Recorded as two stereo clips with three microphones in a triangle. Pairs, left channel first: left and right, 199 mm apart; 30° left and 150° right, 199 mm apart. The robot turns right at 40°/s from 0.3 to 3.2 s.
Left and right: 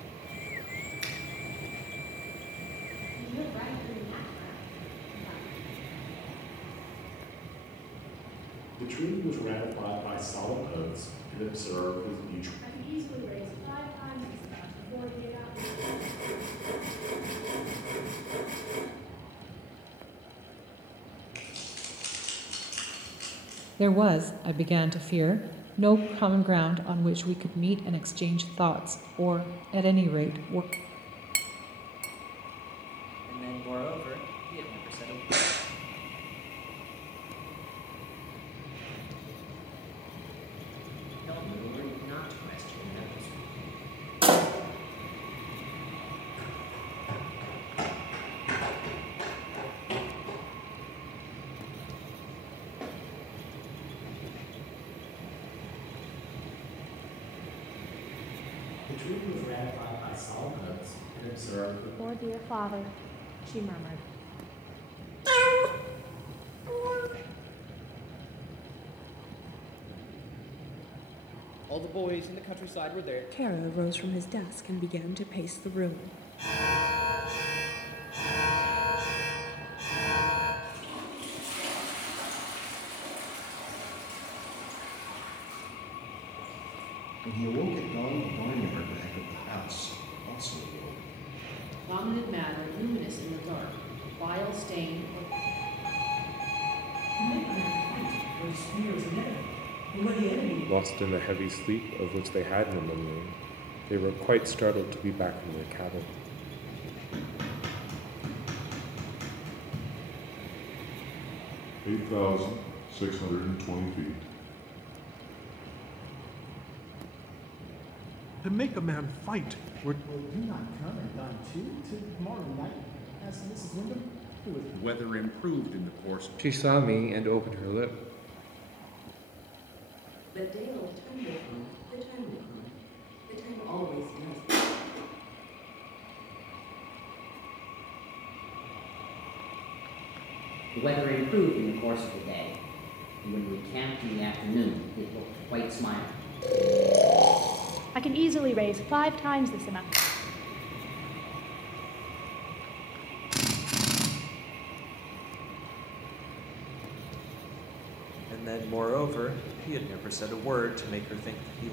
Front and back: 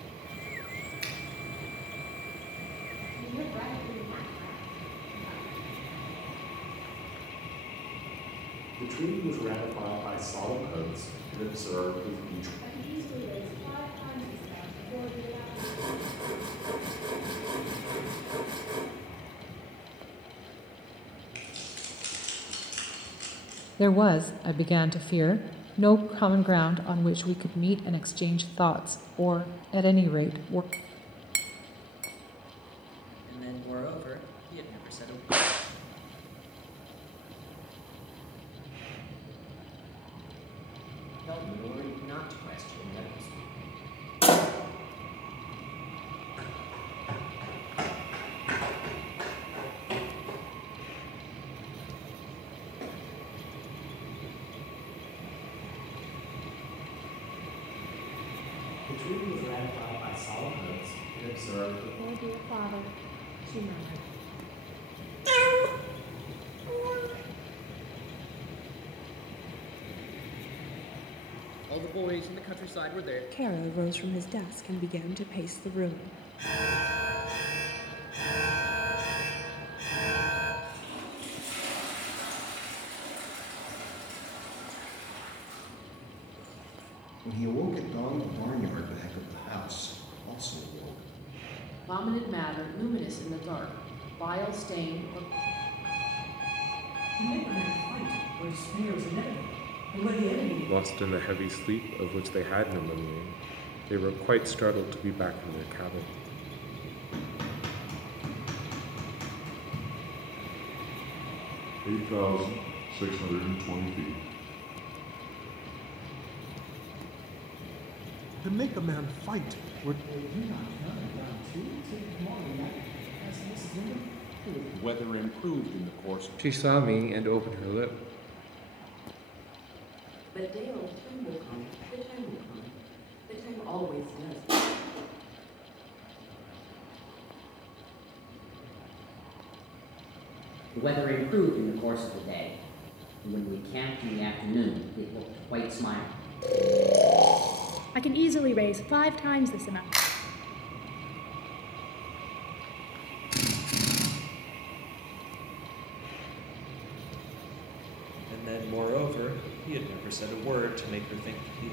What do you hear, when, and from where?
1.0 s a finger snap: 110° right, 1.8 m; by 1.1 s 105° right, 1.8 m
3.1 s a woman speaking: 150° left, 3 m
8.8 s a man speaking: 135° left, 3.5 m
12.6 s a woman speaking: 85° right, 5 m
15.6 s sawing: 95° right, 1.2 m
21.4 s keys jangling: 55° left, 2.5 m
23.8 s a woman speaking: 35° right, 0.5 m
30.7 s a clink: 130° right, 0.7 m
33.3 s a man speaking: 10° left, 1.2 m
35.3 s a crack: 65° right, 0.6 m
41.3 s a man speaking: 100° left, 1.9 m
44.2 s a door slam: 30° right, 1.0 m
46.4 s running footsteps: 135° left, 5 m; by 50.5 s 150° left, 7 m
52.8 s a snare drum: 175° right, 1.8 m
58.9 s a man speaking: 100° left, 3.5 m
62.0 s a woman speaking: straight behind, 0.6 m
65.2 s a cat meowing: 140° right, 1.1 m
71.7 s a man speaking: 40° left, 0.7 m
73.3 s a woman speaking: 65° left, 0.5 m
76.4 s an alarm: 30° left, 3 m
80.6 s a toilet flushing: 140° right, 6 m
87.2 s a man speaking: 55° left, 2 m
91.9 s a woman speaking: 40° right, 2.0 m
95.3 s an alarm clock: 35° left, 3 m
97.2 s a man speaking: 145° left, 6.5 m
100.7 s a man speaking: 135° right, 0.7 m
107.1 s hammering: 35° right, 4 m
111.8 s a man speaking: 145° left, 1.1 m
118.4 s a man speaking: 170° left, 0.6 m
120.0 s a man speaking: 165° left, 1.4 m
124.7 s a man speaking: 85° left, 0.8 m
126.4 s a man speaking: 120° right, 0.7 m
130.3 s a woman speaking: 110° left, 3 m
134.5 s crushing: 90° right, 1.7 m
140.7 s a man speaking: 60° left, 1.2 m
146.4 s snoring: 60° left, 0.5 m
147.9 s a woman speaking: 5° right, 0.5 m
149.9 s a camera shutter: 125° left, 1.8 m
153.3 s a drill: 5° right, 1.2 m
158.3 s a man speaking: 165° left, 1.1 m